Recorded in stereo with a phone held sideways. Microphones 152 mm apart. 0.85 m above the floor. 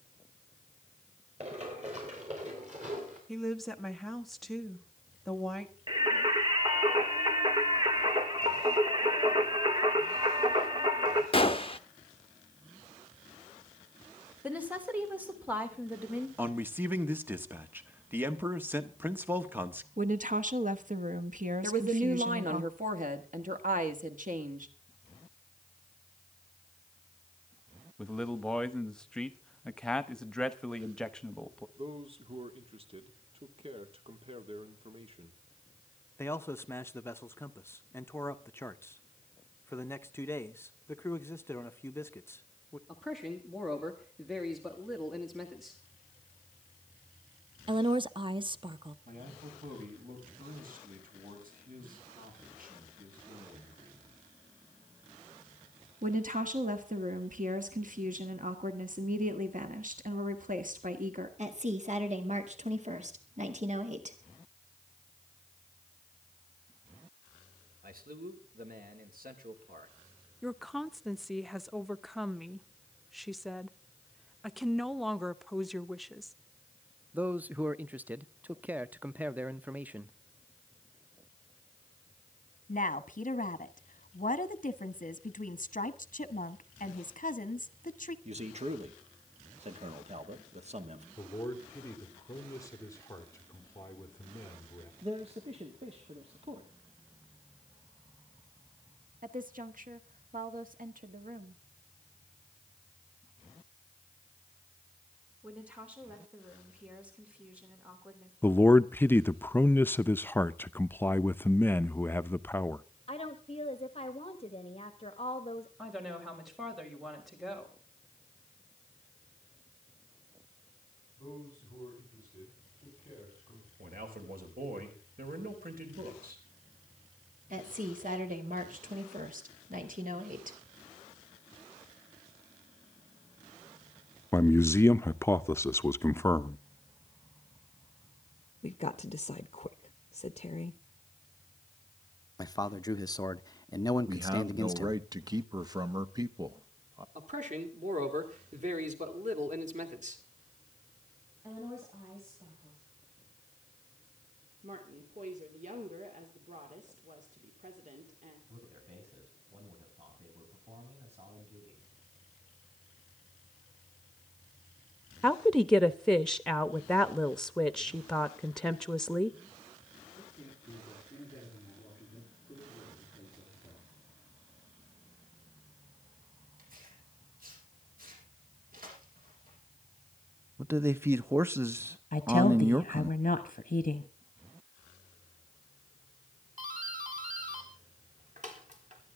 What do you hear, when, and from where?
1.4 s running footsteps: 50° right (ahead or behind), 6 m; by 3.2 s 60° right (ahead or behind), 6.5 m
3.3 s a woman speaking: centre (ahead or behind), 1.7 m
5.9 s singing: 30° right (ahead or behind), 3 m
11.3 s a gunshot: 40° left (ahead or behind), 1.0 m
14.4 s a woman speaking: 10° right (ahead or behind), 3 m
16.4 s a man speaking: 15° right (ahead or behind), 1.4 m
20.0 s a woman speaking: 60° right (ahead or behind), 1.1 m
21.6 s a woman speaking: 65° right (ahead or behind), 1.7 m
28.0 s a man speaking: 5° left (ahead or behind), 1.0 m
31.8 s a man speaking: 40° right (ahead or behind), 1.9 m
36.2 s a man speaking: 15° left (ahead or behind), 0.9 m
42.9 s a man speaking: centre (ahead or behind), 2.0 m
47.7 s a woman speaking: 35° right (ahead or behind), 0.7 m
49.0 s a man speaking: 75° right (ahead or behind), 6.5 m
56.0 s a woman speaking: 65° right (ahead or behind), 1.4 m
61.4 s a woman speaking: 55° right (ahead or behind), 2 m
67.8 s a man speaking: 80° right, 2.5 m
70.4 s a woman speaking: centre (ahead or behind), 0.6 m
77.1 s a man speaking: 10° right (ahead or behind), 0.6 m
82.7 s a woman speaking: 65° left (ahead or behind), 1.1 m
88.2 s a man speaking: 50° right (ahead or behind), 1.7 m
91.2 s a man speaking: 20° left (ahead or behind), 3 m
95.0 s a man speaking: 45° right (ahead or behind), 2 m
99.2 s a woman speaking: 70° right (ahead or behind), 1.4 m
105.4 s a woman speaking: 10° right (ahead or behind), 3 m
108.4 s a man speaking: 15° left (ahead or behind), 0.5 m
113.1 s a woman speaking: 45° left (ahead or behind), 1.3 m
115.8 s a woman speaking: centre (ahead or behind), 5 m
121.2 s a man speaking: 20° left (ahead or behind), 8 m
123.8 s a man speaking: 80° right, 4.5 m
127.5 s a woman speaking: 65° right (ahead or behind), 3 m
134.3 s a man speaking: 15° left (ahead or behind), 0.5 m
138.6 s a woman speaking: 45° left (ahead or behind), 0.6 m
142.4 s a man speaking: 25° left (ahead or behind), 0.6 m
144.1 s a man speaking: 25° right (ahead or behind), 0.8 m
147.2 s a man speaking: 55° right (ahead or behind), 2.5 m
151.4 s a woman speaking: 20° right (ahead or behind), 6 m
154.6 s a woman speaking: 60° right (ahead or behind), 2.5 m
158.5 s a man speaking: 50° right (ahead or behind), 8 m
165.2 s a woman speaking: 5° left (ahead or behind), 0.7 m
170.2 s a man speaking: 5° left (ahead or behind), 9.5 m
176.6 s tearing paper: 75° right (ahead or behind), 7.5 m
180.6 s a man speaking: 15° right (ahead or behind), 0.5 m
182.1 s a woman speaking: 65° left (ahead or behind), 0.9 m
186.6 s a doorbell: 55° right (ahead or behind), 4 m